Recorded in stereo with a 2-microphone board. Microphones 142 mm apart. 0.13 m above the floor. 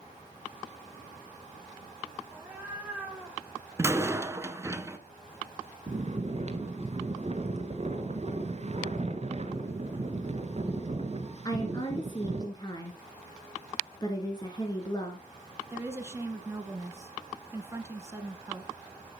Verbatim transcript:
I am on the scene in time, but it is a heavy blow. There is a shame of nobleness, confronting sudden help.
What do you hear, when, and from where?
2.3 s a cat meowing: 15° right (ahead or behind), 1.7 m; by 3.4 s 10° right (ahead or behind), 3 m
3.8 s a door slam: 20° right (ahead or behind), 0.9 m
5.9 s snoring: 50° right (ahead or behind), 1.1 m
11.4 s a woman speaking: 30° left (ahead or behind), 1.5 m
15.7 s a woman speaking: 20° right (ahead or behind), 1.2 m